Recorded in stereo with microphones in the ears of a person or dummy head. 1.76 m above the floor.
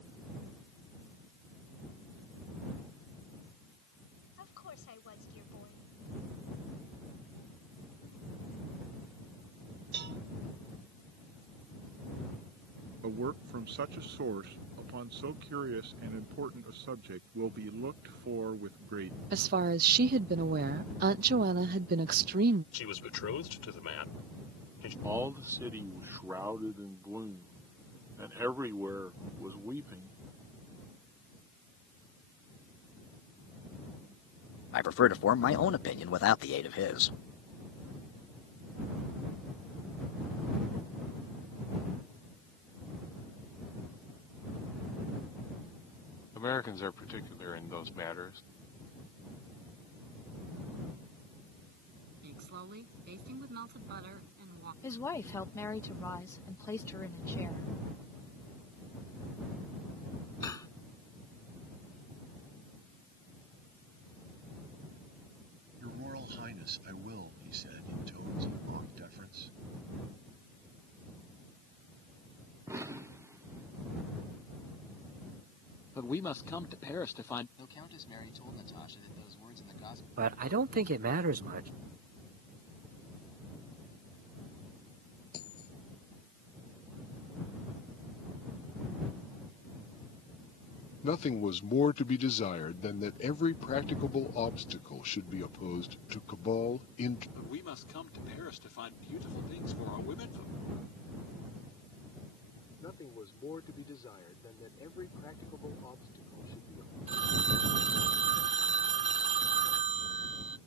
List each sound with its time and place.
4.4 s a woman speaking: 85° left
9.9 s a cowbell: 60° right (ahead or behind)
13.0 s a man speaking: 55° right (ahead or behind)
19.3 s a woman speaking: 55° right (ahead or behind)
22.7 s a man speaking: 85° left
25.0 s a man speaking: 10° right (ahead or behind)
34.7 s a man speaking: 75° left (ahead or behind)
46.4 s a man speaking: 20° left (ahead or behind)
52.2 s a woman speaking: 55° right (ahead or behind)
54.8 s a woman speaking: 15° left (ahead or behind)
60.4 s cutlery clinking: 20° left (ahead or behind)
65.8 s a man speaking: 55° right (ahead or behind)
72.7 s an explosion: 10° right (ahead or behind)
76.0 s a man speaking: 15° left (ahead or behind)
77.6 s a man speaking: 25° left (ahead or behind)
80.2 s a man speaking: 45° right (ahead or behind)
85.3 s a dropped coin: 25° left (ahead or behind)
91.0 s a man speaking: 35° left (ahead or behind)
97.3 s a man speaking: 85° left
102.8 s a man speaking: 25° left (ahead or behind)
107.1 s a phone ringing: 35° right (ahead or behind)